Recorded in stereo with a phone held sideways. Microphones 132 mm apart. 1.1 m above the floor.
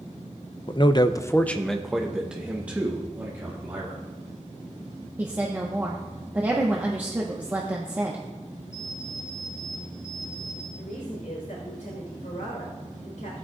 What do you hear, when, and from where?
0.7 s a man speaking: 40° left (ahead or behind), 0.6 m; by 4.0 s 15° right (ahead or behind), 2.5 m
5.2 s a woman speaking: 15° right (ahead or behind), 1.2 m
8.7 s an alarm clock: 70° left (ahead or behind), 5 m
10.8 s a woman speaking: 85° left, 4.5 m